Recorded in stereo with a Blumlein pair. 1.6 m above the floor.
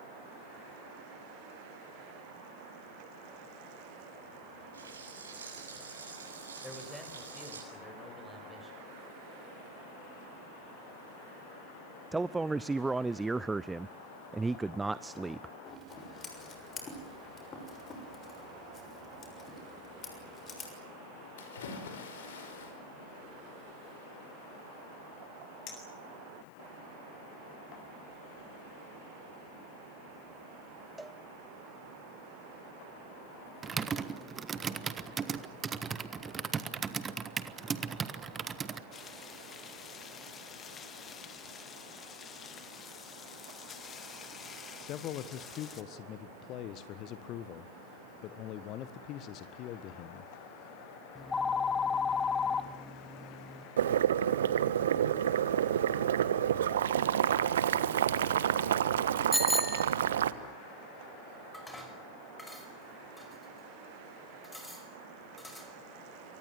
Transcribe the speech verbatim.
There was ample field for their noble ambition. Telephone receiver on his ear hurt him, and he could not sleep. Several of his pupils submitted plays for his approval, but only one of the pieces appealed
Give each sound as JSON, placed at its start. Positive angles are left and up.
{"t": 4.7, "sound": "a running tap", "azimuth_deg": -70, "distance_m": 9.0}
{"t": 6.6, "sound": "a man speaking", "azimuth_deg": 5, "distance_m": 7.0}
{"t": 12.1, "sound": "a man speaking", "azimuth_deg": -10, "distance_m": 0.5}
{"t": 15.7, "sound": "scissors", "azimuth_deg": 25, "distance_m": 6.5}
{"t": 21.4, "sound": "a splash", "azimuth_deg": 60, "distance_m": 5.5}
{"t": 25.7, "sound": "a clink", "azimuth_deg": 35, "distance_m": 8.0}
{"t": 31.0, "sound": "a cowbell", "azimuth_deg": -5, "distance_m": 1.6}
{"t": 33.6, "sound": "typing on a keyboard", "azimuth_deg": -20, "distance_m": 1.4}
{"t": 38.9, "sound": "frying", "azimuth_deg": 25, "distance_m": 2.0}
{"t": 44.8, "sound": "a man speaking", "azimuth_deg": 35, "distance_m": 1.3}
{"t": 51.1, "sound": "a phone ringing", "azimuth_deg": 15, "distance_m": 1.7}
{"t": 53.8, "sound": "boiling", "azimuth_deg": -60, "distance_m": 1.3}
{"t": 59.3, "sound": "a bicycle bell", "azimuth_deg": -5, "distance_m": 2.5}
{"t": 61.5, "sound": "dishes clattering", "azimuth_deg": 5, "distance_m": 5.5}